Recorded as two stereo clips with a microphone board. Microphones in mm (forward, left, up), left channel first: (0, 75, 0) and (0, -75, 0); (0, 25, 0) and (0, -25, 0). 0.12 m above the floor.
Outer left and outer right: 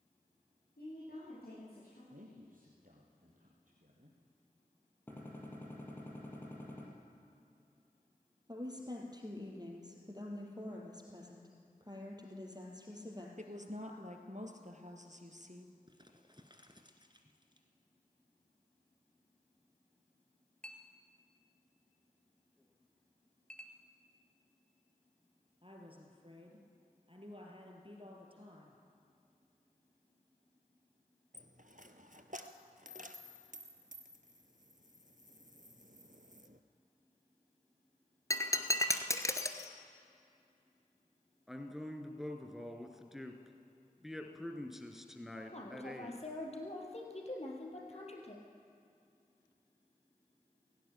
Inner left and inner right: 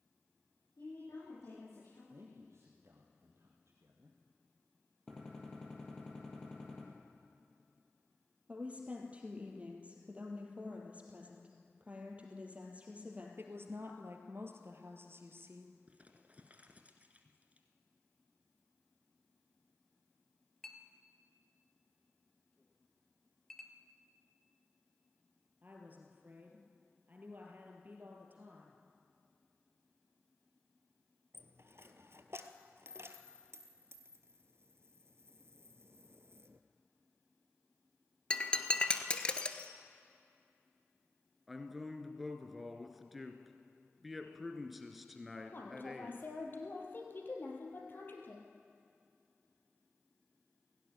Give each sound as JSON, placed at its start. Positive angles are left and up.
{"t": 0.8, "sound": "a woman speaking", "side_deg": 80, "distance_m": 9.0}
{"t": 2.1, "sound": "a man speaking", "side_deg": -65, "distance_m": 3.0}
{"t": 5.1, "sound": "a gunshot", "side_deg": 15, "distance_m": 3.5}
{"t": 8.5, "sound": "a woman speaking", "side_deg": -25, "distance_m": 3.5}
{"t": 13.4, "sound": "a woman speaking", "side_deg": -55, "distance_m": 2.5}
{"t": 15.9, "sound": "crumpling", "side_deg": -30, "distance_m": 1.6}
{"t": 20.6, "sound": "a clink", "side_deg": 5, "distance_m": 1.9}
{"t": 25.6, "sound": "a woman speaking", "side_deg": -35, "distance_m": 3.0}
{"t": 31.3, "sound": "a dropped coin", "side_deg": -60, "distance_m": 1.2}
{"t": 38.3, "sound": "breaking glass", "side_deg": 20, "distance_m": 1.3}
{"t": 41.5, "sound": "a man speaking", "side_deg": 0, "distance_m": 1.9}
{"t": 45.5, "sound": "a woman speaking", "side_deg": 45, "distance_m": 3.5}